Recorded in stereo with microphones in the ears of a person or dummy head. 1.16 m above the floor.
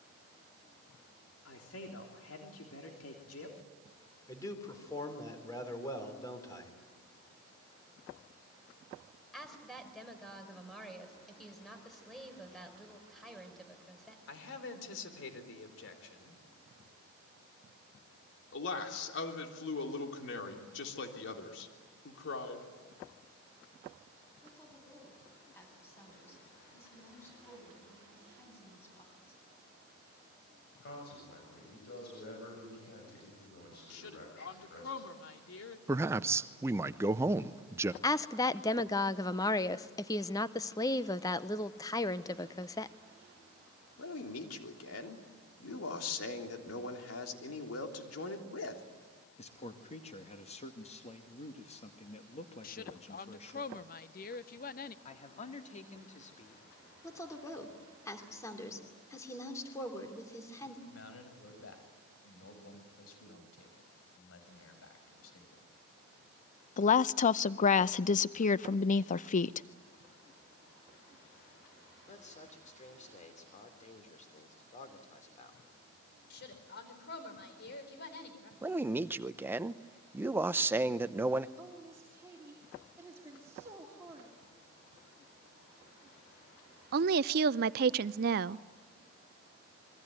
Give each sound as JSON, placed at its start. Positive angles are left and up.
{"t": 1.4, "sound": "a man speaking", "side_deg": 80, "distance_m": 3.5}
{"t": 4.3, "sound": "a man speaking", "side_deg": 25, "distance_m": 4.0}
{"t": 9.3, "sound": "a woman speaking", "side_deg": 5, "distance_m": 5.0}
{"t": 14.3, "sound": "a man speaking", "side_deg": 80, "distance_m": 4.0}
{"t": 18.5, "sound": "a man speaking", "side_deg": 80, "distance_m": 3.0}
{"t": 24.4, "sound": "a woman speaking", "side_deg": 15, "distance_m": 9.5}
{"t": 30.8, "sound": "a man speaking", "side_deg": 55, "distance_m": 8.0}
{"t": 33.9, "sound": "a woman speaking", "side_deg": 75, "distance_m": 2.5}
{"t": 35.9, "sound": "a man speaking", "side_deg": -15, "distance_m": 0.6}
{"t": 38.0, "sound": "a woman speaking", "side_deg": 15, "distance_m": 0.6}
{"t": 44.0, "sound": "a man speaking", "side_deg": 80, "distance_m": 3.0}
{"t": 49.4, "sound": "a man speaking", "side_deg": 30, "distance_m": 2.0}
{"t": 52.6, "sound": "a woman speaking", "side_deg": 45, "distance_m": 0.8}
{"t": 55.0, "sound": "a man speaking", "side_deg": 35, "distance_m": 2.0}
{"t": 57.0, "sound": "a woman speaking", "side_deg": 20, "distance_m": 3.0}
{"t": 60.9, "sound": "a man speaking", "side_deg": 85, "distance_m": 5.0}
{"t": 66.8, "sound": "a woman speaking", "side_deg": 35, "distance_m": 0.6}
{"t": 72.1, "sound": "a man speaking", "side_deg": 35, "distance_m": 3.0}
{"t": 76.3, "sound": "a woman speaking", "side_deg": 60, "distance_m": 4.5}
{"t": 78.6, "sound": "a man speaking", "side_deg": -10, "distance_m": 0.6}
{"t": 81.6, "sound": "a woman speaking", "side_deg": -15, "distance_m": 3.5}
{"t": 86.9, "sound": "a woman speaking", "side_deg": -50, "distance_m": 0.6}